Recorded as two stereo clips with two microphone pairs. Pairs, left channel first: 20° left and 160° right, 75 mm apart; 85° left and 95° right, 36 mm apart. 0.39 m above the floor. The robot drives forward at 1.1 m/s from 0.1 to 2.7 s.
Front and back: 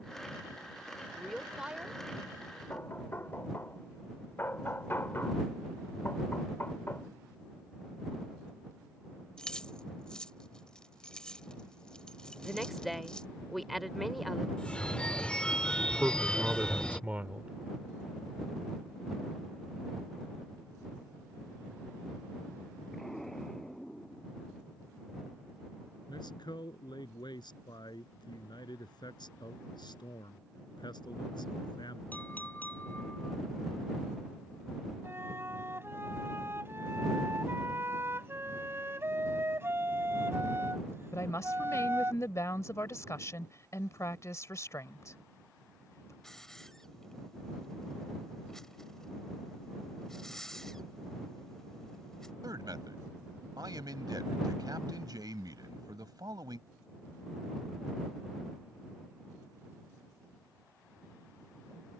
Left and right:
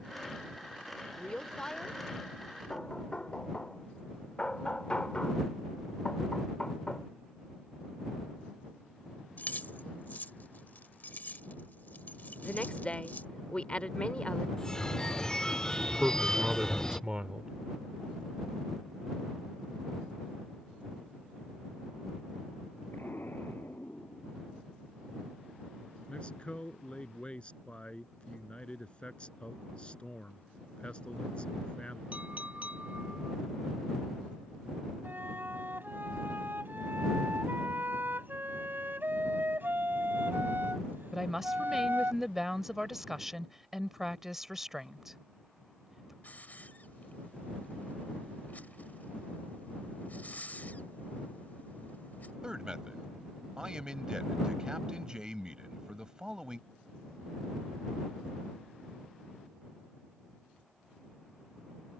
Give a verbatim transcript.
Real fire? The next day, we added many other... Perfect mother had smiled. Mexico laid waste by the united effects of storm, pestilence, and famine. But I must remain within the bounds of our discussion and practice restraint. Third method. I am indebted to Captain J. Meaden for the following...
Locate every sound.
1.2 s a woman speaking: 75° left; by 2.6 s 165° left
2.7 s knocking: 55° left
9.4 s keys jangling: 100° left
12.4 s a woman speaking: 115° left
14.6 s a phone ringing: 75° left
16.0 s a man speaking: 115° right
22.9 s an explosion: 110° left
26.1 s a man speaking: 30° left
32.1 s a clink: 45° right
35.0 s a flute: 105° right
41.1 s a woman speaking: 15° right
46.2 s a hiss: 105° left
52.4 s a man speaking: 160° right